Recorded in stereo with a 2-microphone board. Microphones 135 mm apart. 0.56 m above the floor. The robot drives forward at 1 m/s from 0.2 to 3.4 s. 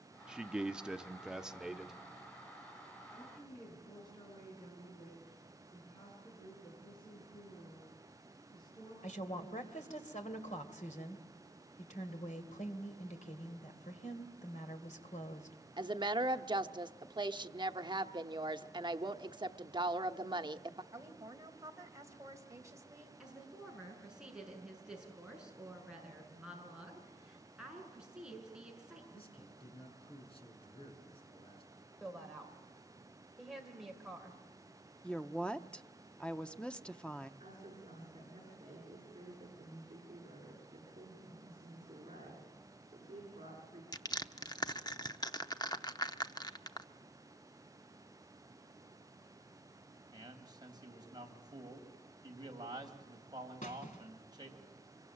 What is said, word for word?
She gazed at him, fascinated. I shall want breakfast at seven o'clock, Susan. He turned away, plainly indicating that for him the matter was closed. As a matter of justice, the place should never have been yours, and I won't accept a dollar of the money if I... Are we more now, Papa? Asked Horace anxiously. As the former proceeded in his discourse, or rather monologue, I perceived the excitement. Did not prove so dreary as the last one. Fill that out. He handed me a card. Your what? I was mystified. And since he was not a fool, he realized it was falling off and shaking.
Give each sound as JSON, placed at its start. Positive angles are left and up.
{"t": 0.3, "sound": "a man speaking", "side_deg": -5, "distance_m": 0.9}
{"t": 3.1, "sound": "a woman speaking", "side_deg": 35, "distance_m": 7.5}
{"t": 9.0, "sound": "a woman speaking", "side_deg": 65, "distance_m": 2.5}
{"t": 15.8, "sound": "a woman speaking", "side_deg": -35, "distance_m": 0.9}
{"t": 20.9, "sound": "a woman speaking", "side_deg": -20, "distance_m": 3.5}
{"t": 23.2, "sound": "a woman speaking", "side_deg": -5, "distance_m": 6.5}
{"t": 29.1, "sound": "a man speaking", "side_deg": 45, "distance_m": 6.0}
{"t": 32.0, "sound": "a woman speaking", "side_deg": 0, "distance_m": 3.0}
{"t": 35.0, "sound": "a woman speaking", "side_deg": 10, "distance_m": 0.7}
{"t": 37.4, "sound": "a woman speaking", "side_deg": -40, "distance_m": 8.0}
{"t": 43.9, "sound": "crushing", "side_deg": 30, "distance_m": 0.8}
{"t": 50.1, "sound": "a man speaking", "side_deg": -30, "distance_m": 3.5}
{"t": 53.6, "sound": "a squeak", "side_deg": 70, "distance_m": 1.0}